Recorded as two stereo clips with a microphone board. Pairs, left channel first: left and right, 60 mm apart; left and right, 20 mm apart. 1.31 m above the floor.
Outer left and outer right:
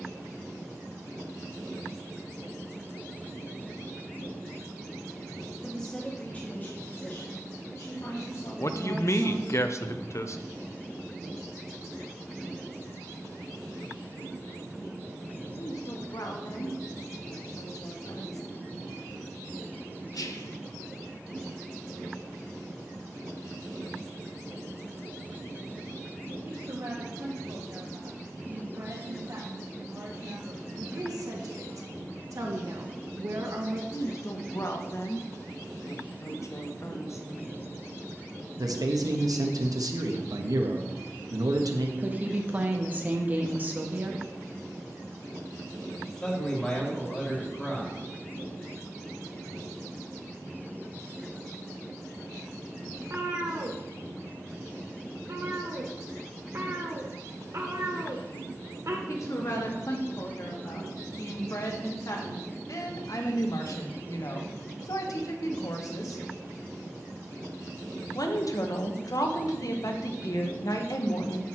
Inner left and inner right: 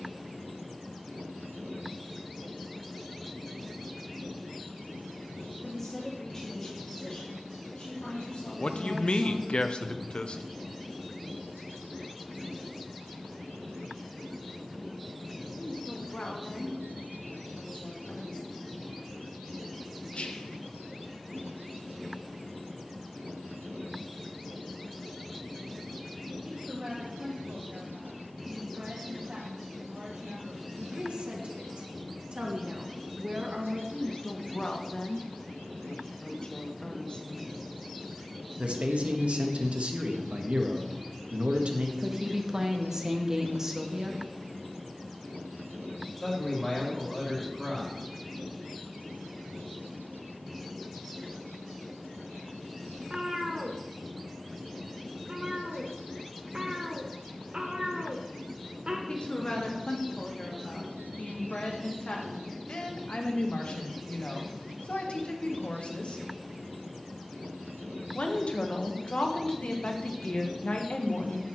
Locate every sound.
5.6 s a woman speaking: 5° left (ahead or behind), 2 m; by 9.6 s 55° left (ahead or behind), 5 m
8.6 s a man speaking: 50° left (ahead or behind), 0.8 m
15.6 s a woman speaking: 80° left, 1.9 m
20.1 s whispering: 75° left (ahead or behind), 1.1 m
26.4 s a woman speaking: 80° right, 2.5 m
30.8 s a woman speaking: 65° right (ahead or behind), 1.7 m
33.9 s a woman speaking: 55° left (ahead or behind), 1.1 m
38.6 s a man speaking: 80° right, 1.3 m
42.0 s a woman speaking: 30° right (ahead or behind), 1.5 m
46.2 s a man speaking: 10° left (ahead or behind), 3 m
53.0 s a cat meowing: 50° right (ahead or behind), 1.4 m
59.1 s a woman speaking: 60° left (ahead or behind), 2.5 m
62.7 s a woman speaking: 70° left (ahead or behind), 1.5 m
68.2 s a woman speaking: 70° left (ahead or behind), 1.2 m